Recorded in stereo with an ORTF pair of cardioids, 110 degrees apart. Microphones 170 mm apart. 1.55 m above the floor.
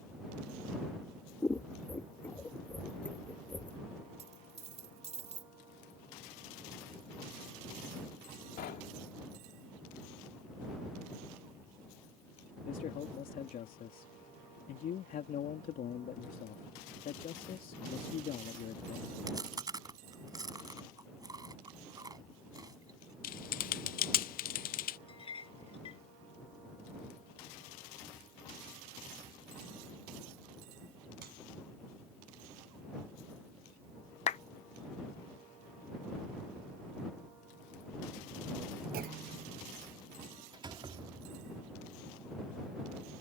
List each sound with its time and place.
1.4 s scissors: 10° left
4.2 s a dropped coin: 40° right
8.6 s knocking: 65° left
12.7 s a man speaking: 55° left
19.3 s chewing: 20° right
23.2 s typing on a keyboard: 60° left
25.1 s a clink: 35° left
31.2 s a clap: 70° right
34.3 s a clap: 40° left
38.9 s a clunk: 60° right
40.5 s a door slam: 30° right